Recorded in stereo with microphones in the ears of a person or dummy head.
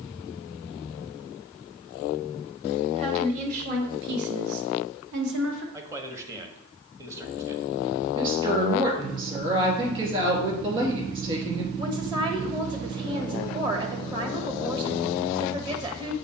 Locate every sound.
3.0 s a woman speaking: 45° right (ahead or behind), 2 m; by 5.6 s 55° right (ahead or behind), 1.6 m
5.7 s a man speaking: 25° right (ahead or behind), 1.0 m
8.2 s a woman speaking: 35° right (ahead or behind), 3 m
11.8 s a woman speaking: 35° right (ahead or behind), 1.3 m